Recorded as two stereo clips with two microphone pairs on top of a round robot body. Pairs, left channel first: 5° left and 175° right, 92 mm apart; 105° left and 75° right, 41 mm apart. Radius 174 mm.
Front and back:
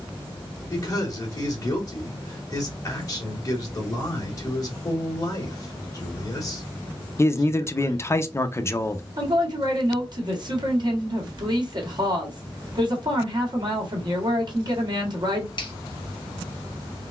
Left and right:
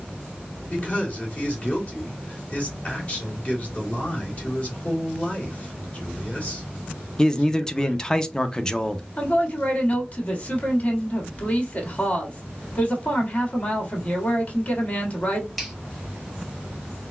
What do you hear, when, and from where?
0.7 s a man speaking: 50° left, 2 m
7.2 s a man speaking: 40° left, 0.7 m
9.2 s a man speaking: 160° left, 1.7 m
15.6 s a finger snap: 20° left, 1.6 m